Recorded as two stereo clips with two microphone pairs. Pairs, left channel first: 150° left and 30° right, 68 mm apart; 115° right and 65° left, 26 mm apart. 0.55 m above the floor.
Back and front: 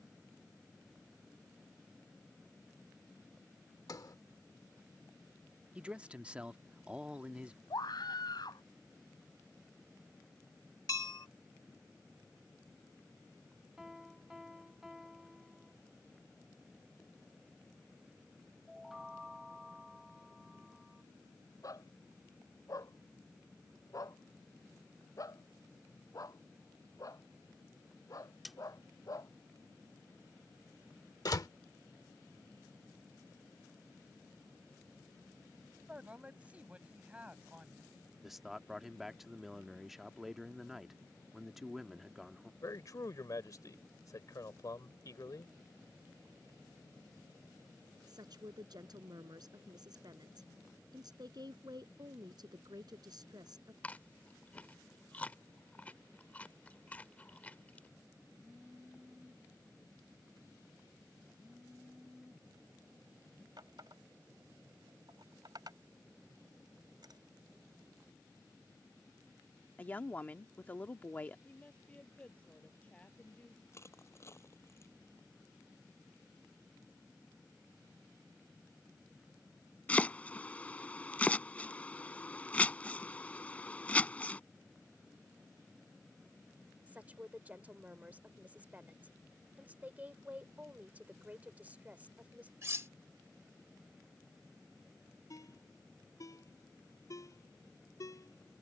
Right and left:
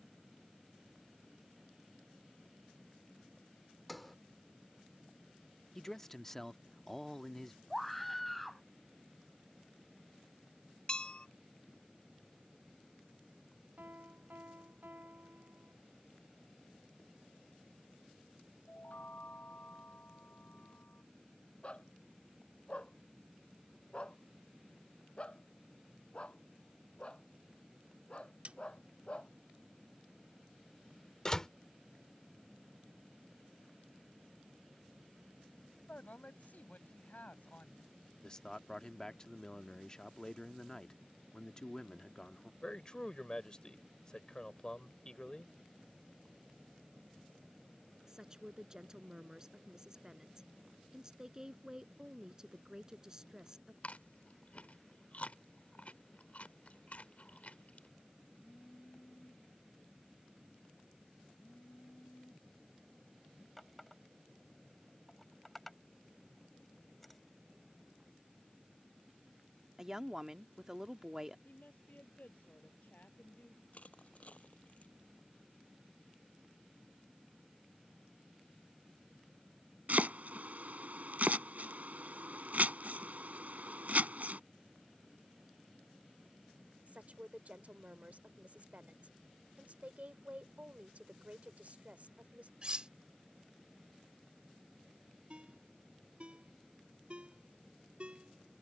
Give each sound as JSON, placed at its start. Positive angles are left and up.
{"t": 3.9, "sound": "a sliding door", "azimuth_deg": 155}
{"t": 5.8, "sound": "a man speaking", "azimuth_deg": -60}
{"t": 7.7, "sound": "a scream", "azimuth_deg": 155}
{"t": 10.9, "sound": "a bell", "azimuth_deg": -175}
{"t": 13.8, "sound": "a piano", "azimuth_deg": 55}
{"t": 18.7, "sound": "a chime", "azimuth_deg": -115}
{"t": 21.6, "sound": "a dog barking", "azimuth_deg": -170}
{"t": 28.4, "sound": "a snare drum", "azimuth_deg": 60}
{"t": 31.2, "sound": "a door slam", "azimuth_deg": 175}
{"t": 35.9, "sound": "a man speaking", "azimuth_deg": -100}
{"t": 38.2, "sound": "a man speaking", "azimuth_deg": -105}
{"t": 42.6, "sound": "a man speaking", "azimuth_deg": -175}
{"t": 48.1, "sound": "a woman speaking", "azimuth_deg": -5}
{"t": 53.8, "sound": "chewing", "azimuth_deg": -140}
{"t": 58.3, "sound": "a phone buzzing", "azimuth_deg": -110}
{"t": 63.6, "sound": "a running tap", "azimuth_deg": -35}
{"t": 69.8, "sound": "a woman speaking", "azimuth_deg": 110}
{"t": 71.5, "sound": "a woman speaking", "azimuth_deg": -135}
{"t": 73.7, "sound": "crushing", "azimuth_deg": -155}
{"t": 79.9, "sound": "chopping", "azimuth_deg": 85}
{"t": 86.9, "sound": "a woman speaking", "azimuth_deg": 40}
{"t": 92.6, "sound": "cutlery clinking", "azimuth_deg": 15}
{"t": 95.3, "sound": "a ringtone", "azimuth_deg": 110}